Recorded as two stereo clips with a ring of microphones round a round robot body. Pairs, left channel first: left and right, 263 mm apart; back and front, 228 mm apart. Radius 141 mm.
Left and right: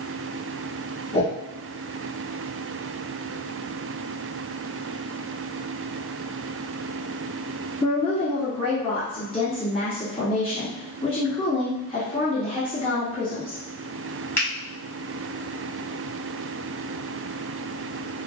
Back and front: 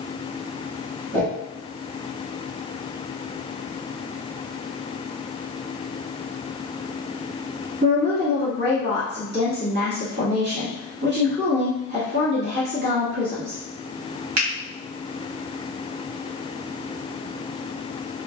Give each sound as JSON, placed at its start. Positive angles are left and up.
{"t": 1.1, "sound": "a whoosh", "azimuth_deg": 10, "distance_m": 1.6}
{"t": 7.8, "sound": "a woman speaking", "azimuth_deg": 25, "distance_m": 1.5}
{"t": 14.4, "sound": "a finger snap", "azimuth_deg": 5, "distance_m": 1.5}